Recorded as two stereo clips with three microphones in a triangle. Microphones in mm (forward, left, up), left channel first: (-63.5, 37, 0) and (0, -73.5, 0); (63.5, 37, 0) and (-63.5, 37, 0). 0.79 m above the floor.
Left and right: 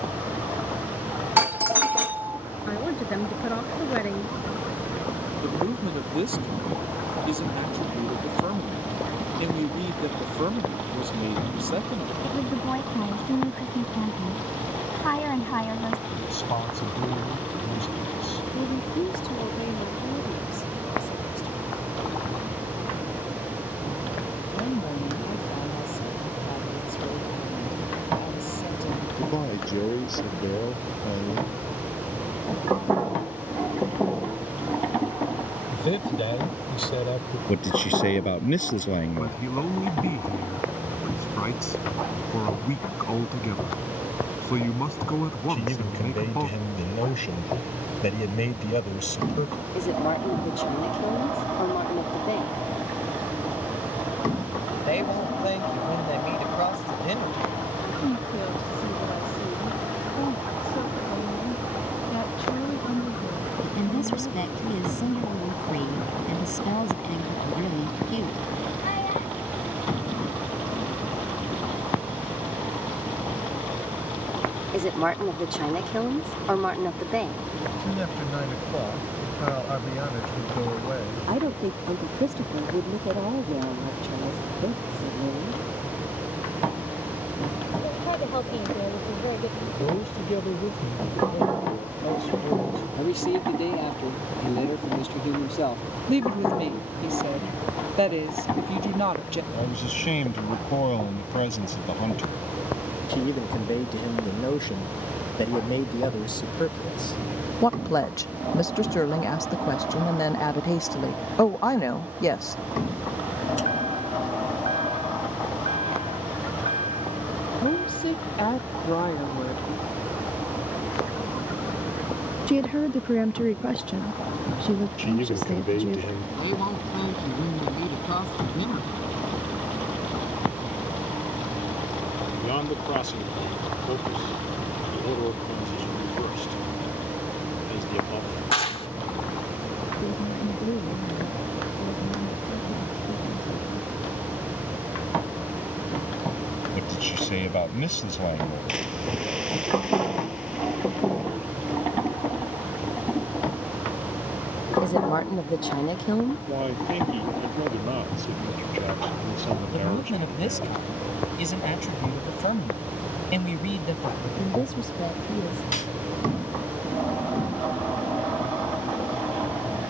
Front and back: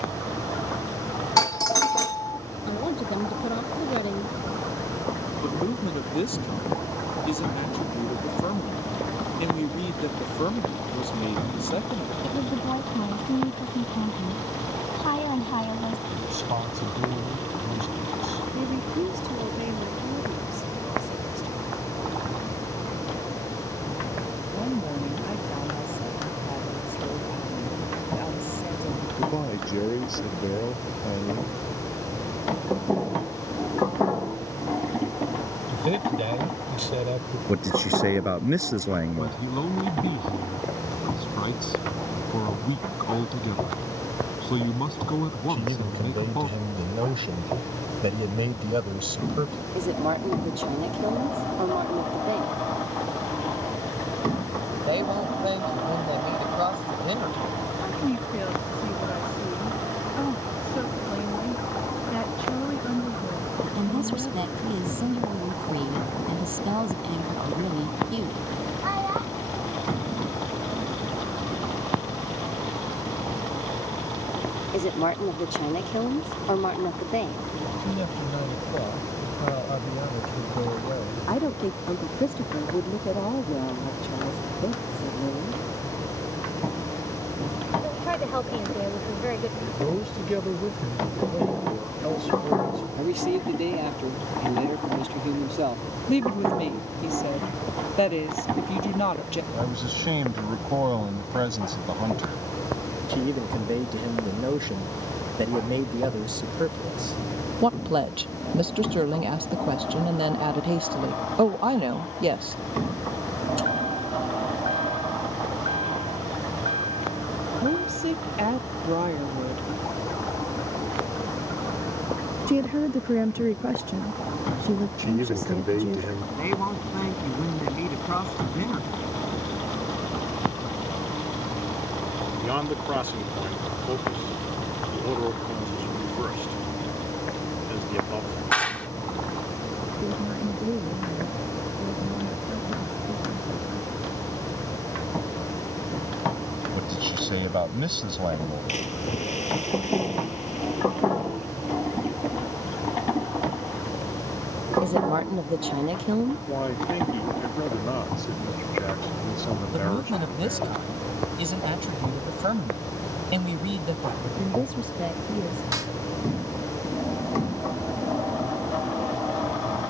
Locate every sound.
1.4 s a doorbell: 10° right
2.7 s a woman speaking: 45° left
5.4 s a man speaking: 30° right
12.2 s a woman speaking: 45° left
16.1 s a man speaking: 155° left
18.5 s a woman speaking: 165° left
24.5 s a woman speaking: 75° left
29.2 s a man speaking: 60° left
35.7 s a man speaking: 160° left
37.5 s a man speaking: 115° left
39.2 s a man speaking: 50° left
45.5 s a man speaking: 135° left
49.8 s a woman speaking: 145° left
54.8 s a woman speaking: 135° left
57.8 s a woman speaking: 80° left
63.6 s a woman speaking: 135° left
68.8 s a child speaking: 115° left
74.7 s a woman speaking: 20° left
77.8 s a man speaking: 35° left
81.3 s a woman speaking: 45° right
87.8 s a woman speaking: 80° left
89.6 s a man speaking: 95° left
93.0 s a man speaking: 155° left
96.1 s a woman speaking: 30° right
99.5 s a man speaking: 125° left
103.1 s a man speaking: 150° left
107.6 s a woman speaking: 175° left
113.6 s a chime: 145° left
117.6 s a woman speaking: 165° left
122.5 s a woman speaking: 135° right
125.0 s a man speaking: 120° left
126.3 s a woman speaking: 70° left
132.4 s a man speaking: 105° left
138.5 s a clap: 80° left
140.0 s a woman speaking: 105° left
146.7 s a man speaking: 130° left
148.7 s a splash: 20° left
154.8 s a woman speaking: 160° left
156.5 s a man speaking: 60° right
159.7 s a man speaking: 135° left
164.2 s a woman speaking: 110° left
165.7 s a snare drum: 120° left